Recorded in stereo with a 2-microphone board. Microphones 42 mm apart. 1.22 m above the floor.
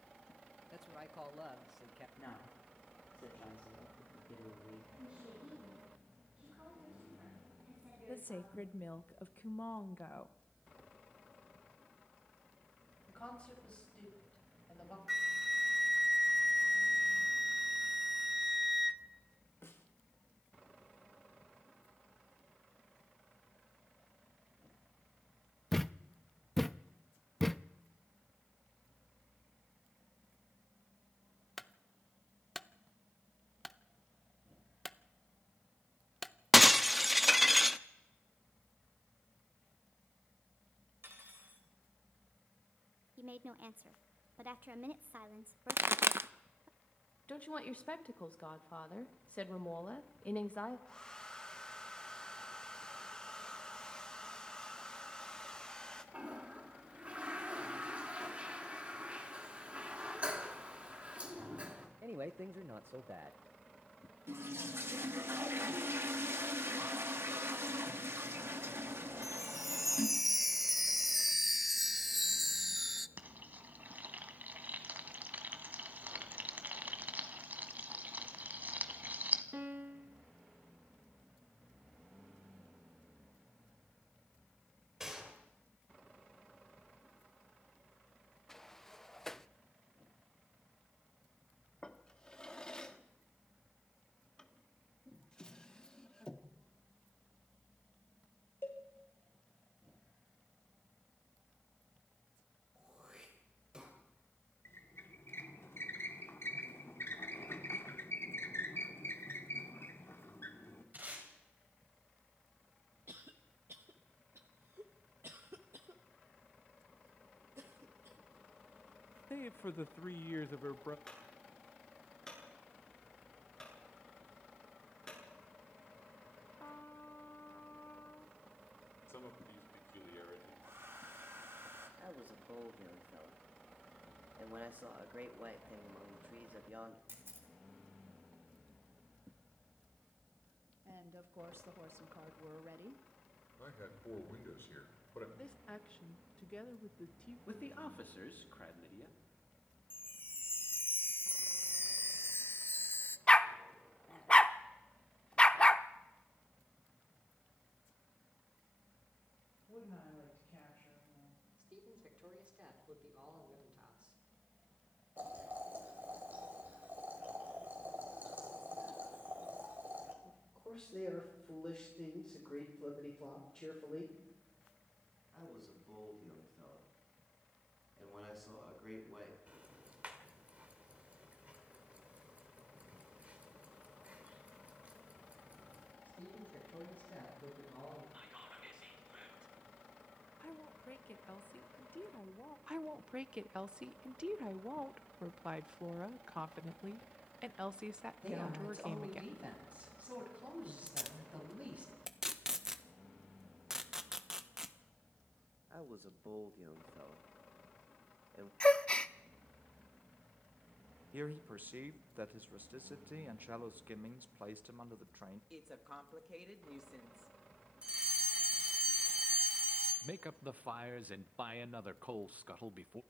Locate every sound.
0.7 s a man speaking: 10° right (ahead or behind), 1.6 m
2.2 s a man speaking: 60° left (ahead or behind), 3.5 m
5.0 s a woman speaking: 30° right (ahead or behind), 10 m
8.1 s a woman speaking: 45° left (ahead or behind), 1.2 m
13.1 s a woman speaking: 30° left (ahead or behind), 6 m
15.1 s a flute: 5° right (ahead or behind), 0.7 m
19.6 s a snare drum: 75° left (ahead or behind), 1.5 m
25.7 s a thud: 5° left (ahead or behind), 0.5 m
31.6 s a clunk: 5° left (ahead or behind), 0.7 m
36.5 s breaking glass: 5° right (ahead or behind), 0.7 m
41.0 s cutlery clinking: 75° right (ahead or behind), 4 m
43.2 s a woman speaking: 45° right (ahead or behind), 0.7 m
45.7 s a pop: 70° right (ahead or behind), 0.6 m
47.3 s a woman speaking: 35° left (ahead or behind), 1.5 m
50.9 s a hair dryer: 20° left (ahead or behind), 1.6 m
56.1 s a toilet flushing: 30° right (ahead or behind), 3 m
62.0 s a man speaking: 60° right (ahead or behind), 0.5 m
64.3 s a toilet flushing: 80° right, 1.4 m
69.2 s a chime: 5° right (ahead or behind), 0.6 m
73.2 s frying: 45° right (ahead or behind), 1.5 m
79.5 s a piano: 50° right (ahead or behind), 0.6 m
85.0 s a gunshot: 10° right (ahead or behind), 5 m
88.5 s a sliding door: 10° left (ahead or behind), 0.5 m
91.8 s a drawer: 20° left (ahead or behind), 1.5 m
98.6 s a cowbell: 65° left (ahead or behind), 4.5 m
102.8 s throat clearing: 25° right (ahead or behind), 7 m
104.7 s a squeak: 80° left, 2.5 m
110.9 s tape being pulled: 45° right (ahead or behind), 7 m
113.1 s a cough: 80° right, 1.0 m
119.3 s a man speaking: 60° left (ahead or behind), 0.7 m
121.1 s a clunk: 20° left (ahead or behind), 9.5 m
126.6 s a trumpet: 65° left (ahead or behind), 1.3 m
129.1 s a man speaking: 75° left (ahead or behind), 3.5 m
130.6 s a hair dryer: 85° right, 3 m
132.0 s a man speaking: 45° right (ahead or behind), 2 m
137.1 s a camera shutter: 75° right (ahead or behind), 4 m
140.8 s a woman speaking: 80° right, 1.4 m
143.6 s a man speaking: 70° left (ahead or behind), 3.5 m
145.4 s a woman speaking: 25° left (ahead or behind), 1.1 m
147.5 s a man speaking: 45° left (ahead or behind), 2.5 m
149.9 s a chime: 60° left (ahead or behind), 0.6 m
153.3 s a dog barking: 25° left (ahead or behind), 0.9 m
159.7 s a woman speaking: 60° left (ahead or behind), 5 m
161.6 s a man speaking: 30° right (ahead or behind), 4 m
165.2 s boiling: 50° right (ahead or behind), 4.5 m
170.2 s a man speaking: 20° left (ahead or behind), 4.5 m
175.3 s a man speaking: centre (ahead or behind), 8.5 m
179.5 s ticking: 35° right (ahead or behind), 3 m
186.0 s a man speaking: 50° left (ahead or behind), 9.5 m
188.1 s whispering: 25° right (ahead or behind), 5.5 m
190.4 s a woman speaking: 50° left (ahead or behind), 1.1 m
192.7 s a woman speaking: 20° right (ahead or behind), 0.7 m
198.2 s a woman speaking: 35° right (ahead or behind), 7.5 m
200.9 s tape being pulled: 10° right (ahead or behind), 1.3 m
205.7 s a man speaking: 65° right (ahead or behind), 1.1 m
208.6 s a gasp: 25° left (ahead or behind), 0.8 m
211.1 s a man speaking: 45° right (ahead or behind), 0.9 m
215.5 s a woman speaking: 15° right (ahead or behind), 2 m
217.8 s a fire alarm: 30° right (ahead or behind), 7 m
220.0 s a man speaking: 40° right (ahead or behind), 0.6 m